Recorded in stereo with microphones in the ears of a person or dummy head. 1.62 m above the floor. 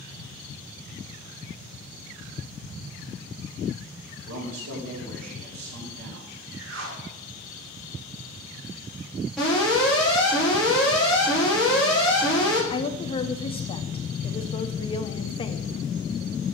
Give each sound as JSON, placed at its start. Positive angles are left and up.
{"t": 4.3, "sound": "a man speaking", "side_deg": -65, "distance_m": 3.0}
{"t": 6.5, "sound": "a whoosh", "side_deg": -85, "distance_m": 1.9}
{"t": 9.4, "sound": "an alarm", "side_deg": 10, "distance_m": 6.0}
{"t": 12.7, "sound": "a woman speaking", "side_deg": 25, "distance_m": 0.8}